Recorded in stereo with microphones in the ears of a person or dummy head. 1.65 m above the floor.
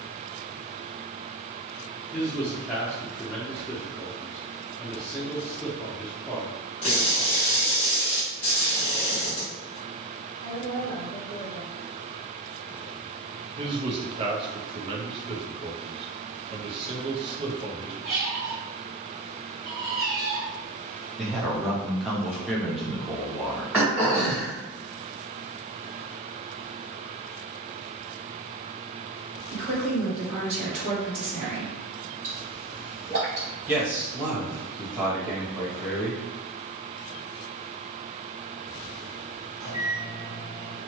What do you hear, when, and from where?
2.1 s a man speaking: 5° left (ahead or behind), 0.6 m
6.8 s crushing: 10° left (ahead or behind), 0.9 m
10.4 s a woman speaking: 70° right (ahead or behind), 0.9 m
13.6 s a man speaking: 30° right (ahead or behind), 0.7 m
18.0 s a squeak: 50° right (ahead or behind), 0.9 m
21.2 s a man speaking: centre (ahead or behind), 0.8 m
23.7 s throat clearing: 5° right (ahead or behind), 1.2 m
29.5 s a woman speaking: 40° right (ahead or behind), 1.6 m
32.2 s a pop: 35° right (ahead or behind), 1.3 m
33.7 s a man speaking: 10° right (ahead or behind), 1.3 m
39.6 s a microwave: 15° right (ahead or behind), 0.6 m